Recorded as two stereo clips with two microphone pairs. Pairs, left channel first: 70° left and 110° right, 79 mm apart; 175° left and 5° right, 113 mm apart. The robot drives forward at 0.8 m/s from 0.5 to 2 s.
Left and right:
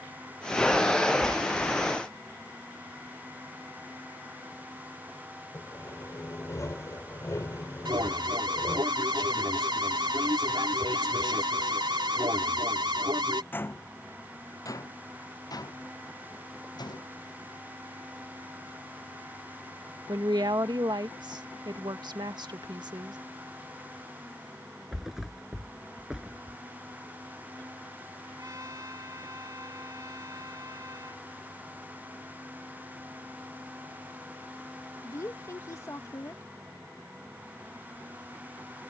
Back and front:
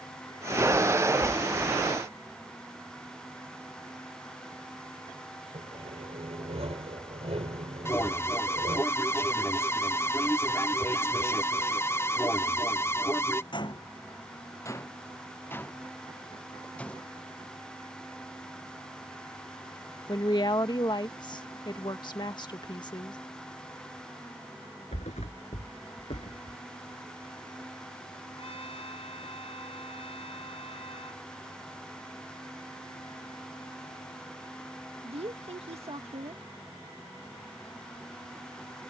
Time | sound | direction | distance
5.5 | sawing | 25° left | ?
7.8 | an alarm | 115° right | ?
13.5 | footsteps | 135° left | ?
20.1 | a woman speaking | 135° right | ?
24.9 | a thud | 165° left | ?
28.4 | a trumpet | 150° right | ?
35.0 | a woman speaking | 25° left | ?